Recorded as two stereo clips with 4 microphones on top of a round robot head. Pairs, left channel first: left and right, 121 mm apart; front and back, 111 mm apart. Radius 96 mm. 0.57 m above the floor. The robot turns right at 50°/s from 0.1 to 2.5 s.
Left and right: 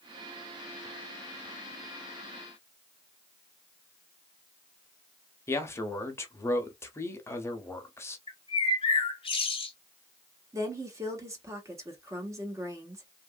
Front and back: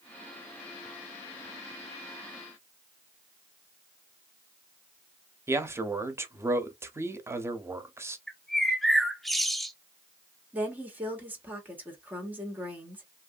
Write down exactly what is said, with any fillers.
He afterwards wrote three other works. Then he filled his pockets with crumbs and grains,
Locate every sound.
5.5 s a man speaking: 135° left, 0.7 m
8.3 s a bird: 90° left, 0.8 m
10.5 s a woman speaking: 120° right, 1.2 m